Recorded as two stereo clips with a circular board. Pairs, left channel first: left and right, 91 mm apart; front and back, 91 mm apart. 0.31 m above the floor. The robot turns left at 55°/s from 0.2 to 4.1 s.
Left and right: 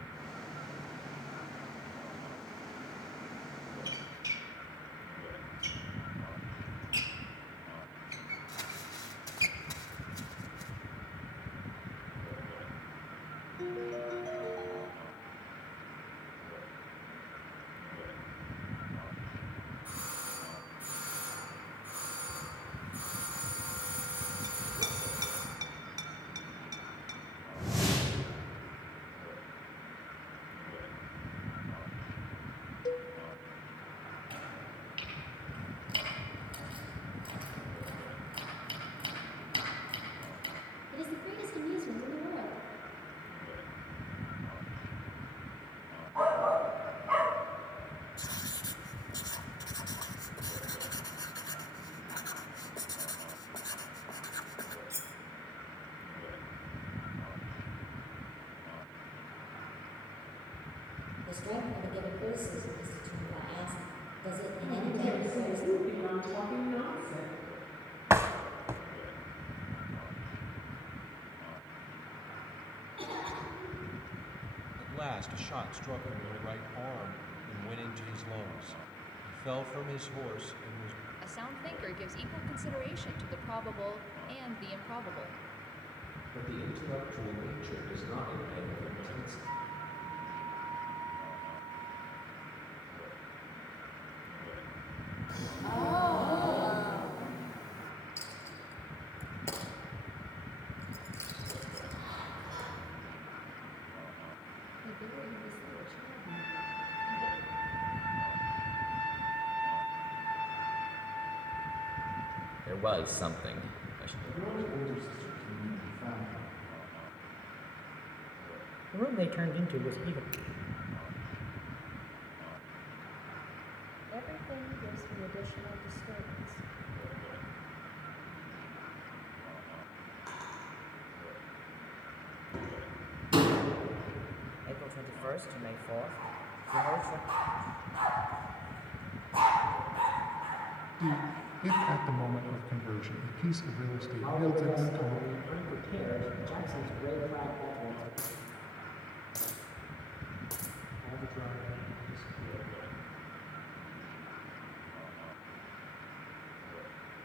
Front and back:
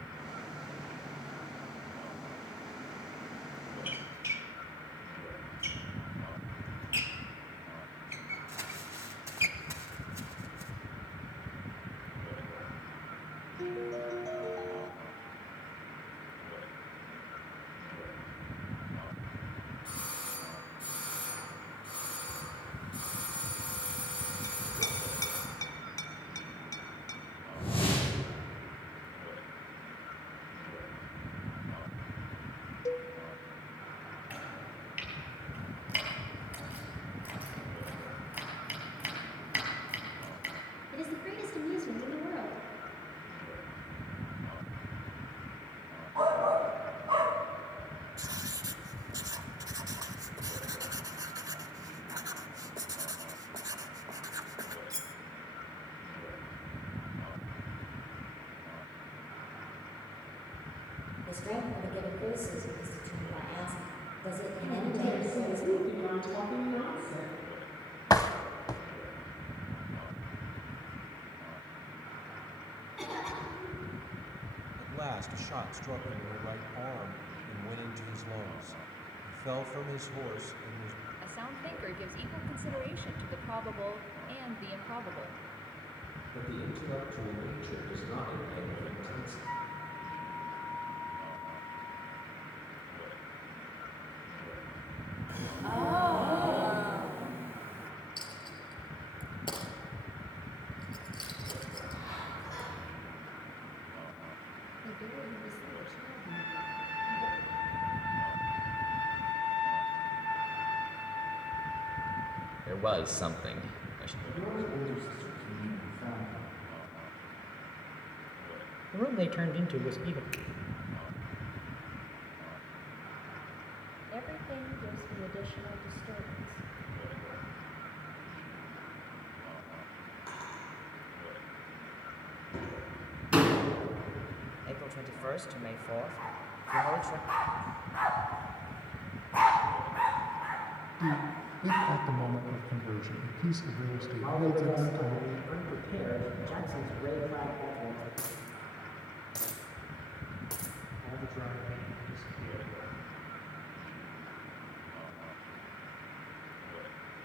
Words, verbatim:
The strike will get a criticism is determined by asking, does it in any way says moving on talking nonsense? At last, a shot struck him in the right arm and went into his lungs. He fell from his horse and was... A sound thinker gives equal consideration to the probable and the improbable. But the intellectual nature is not in any intensity. There was something. The room they turned into was even. Everything gives the additional disturbance. April twenty-first to May fourth. The whole trip. If at the moment of conversion, a piece of real estate held against the unprepared, Jackson's gray flag veterans. All the driving disappeared.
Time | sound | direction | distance
3.8 | a squeak | 115° right | 1.0 m
8.5 | crumpling | 125° left | 2.5 m
13.6 | a piano | 135° right | 1.6 m
19.9 | a doorbell | 20° right | 6.5 m
24.4 | a clink | 50° right | 1.8 m
27.5 | a whoosh | straight ahead | 7.5 m
32.9 | a cowbell | 50° left | 0.5 m
34.3 | chopping | 105° right | 5 m
40.9 | a woman speaking | 85° right | 5.5 m
46.1 | a shout | 165° right | 2.5 m
48.2 | writing | 130° left | 0.7 m
54.9 | cutlery clinking | 140° right | 0.8 m
61.3 | a woman speaking | 70° right | 7.5 m
64.6 | a woman speaking | 15° left | 5.5 m
68.1 | a door slam | 35° right | 1.1 m
73.0 | a cough | 90° right | 9.5 m
74.8 | a man speaking | 165° right | 1.1 m
81.2 | a woman speaking | 175° right | 0.8 m
86.3 | a man speaking | 15° right | 9 m
89.5 | a flute | 65° right | 3 m
95.3 | a gasp | 120° left | 1.3 m
98.2 | a dropped coin | 30° left | 2 m
101.7 | a bird | 50° right | 7 m
104.8 | a woman speaking | 90° right | 4.5 m
106.3 | a trumpet | 15° right | 6.5 m
112.7 | a man speaking | 125° right | 1.2 m
114.2 | a man speaking | 10° right | 9 m
118.9 | a man speaking | 110° right | 1.3 m
120.3 | a finger snap | 85° right | 1.3 m
124.1 | a woman speaking | 115° right | 1.1 m
130.3 | a drawer | 5° right | 9.5 m
133.3 | a door slam | 105° right | 3 m
134.7 | a man speaking | 100° right | 1.5 m
136.2 | a dog barking | 75° right | 5.5 m
141.0 | a man speaking | 175° right | 2.0 m
144.2 | a man speaking | 45° left | 4 m
148.2 | a dropped coin | 40° left | 2.5 m
151.0 | a man speaking | 50° left | 3 m